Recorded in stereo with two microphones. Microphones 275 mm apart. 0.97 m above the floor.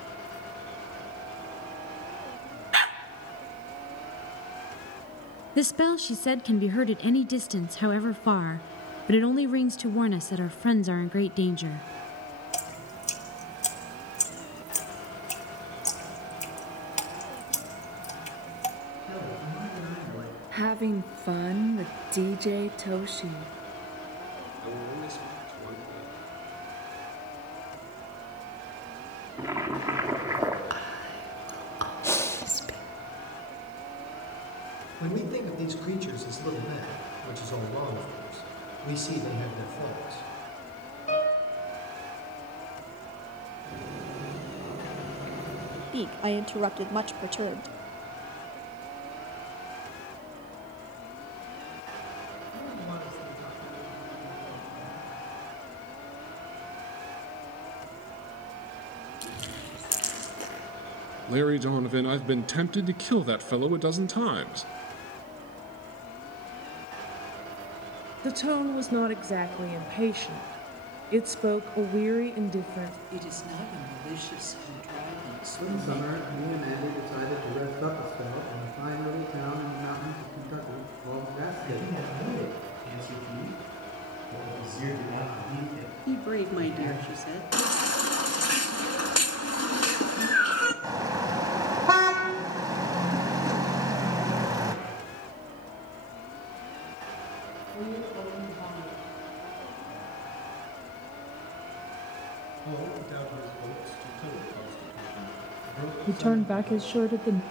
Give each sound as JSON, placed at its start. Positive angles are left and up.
{"t": 2.7, "sound": "a dog barking", "side_deg": -55, "distance_m": 0.9}
{"t": 5.6, "sound": "a woman speaking", "side_deg": 50, "distance_m": 0.5}
{"t": 12.5, "sound": "dripping", "side_deg": 25, "distance_m": 1.7}
{"t": 19.1, "sound": "a man speaking", "side_deg": -70, "distance_m": 9.5}
{"t": 20.5, "sound": "a woman speaking", "side_deg": -40, "distance_m": 0.6}
{"t": 24.6, "sound": "a man speaking", "side_deg": -75, "distance_m": 3.5}
{"t": 29.4, "sound": "boiling", "side_deg": -10, "distance_m": 2.5}
{"t": 30.7, "sound": "whispering", "side_deg": -60, "distance_m": 2.5}
{"t": 32.0, "sound": "breathing", "side_deg": 10, "distance_m": 0.9}
{"t": 35.0, "sound": "a man speaking", "side_deg": 70, "distance_m": 5.0}
{"t": 41.1, "sound": "a piano", "side_deg": 25, "distance_m": 7.0}
{"t": 43.6, "sound": "boiling", "side_deg": -25, "distance_m": 8.5}
{"t": 45.9, "sound": "a woman speaking", "side_deg": -20, "distance_m": 0.7}
{"t": 52.5, "sound": "a woman speaking", "side_deg": 80, "distance_m": 5.5}
{"t": 59.2, "sound": "crushing", "side_deg": -60, "distance_m": 10.0}
{"t": 61.3, "sound": "a man speaking", "side_deg": -50, "distance_m": 0.8}
{"t": 68.2, "sound": "a woman speaking", "side_deg": -35, "distance_m": 1.2}
{"t": 73.1, "sound": "a woman speaking", "side_deg": -30, "distance_m": 3.0}
{"t": 75.6, "sound": "a man speaking", "side_deg": -60, "distance_m": 4.0}
{"t": 81.6, "sound": "a man speaking", "side_deg": -30, "distance_m": 9.5}
{"t": 86.1, "sound": "a woman speaking", "side_deg": 55, "distance_m": 2.5}
{"t": 87.5, "sound": "a baby crying", "side_deg": 60, "distance_m": 1.3}
{"t": 90.8, "sound": "a car horn", "side_deg": -15, "distance_m": 3.0}
{"t": 97.7, "sound": "a woman speaking", "side_deg": 25, "distance_m": 7.5}
{"t": 102.7, "sound": "a man speaking", "side_deg": 55, "distance_m": 7.0}
{"t": 106.1, "sound": "a woman speaking", "side_deg": 0, "distance_m": 1.0}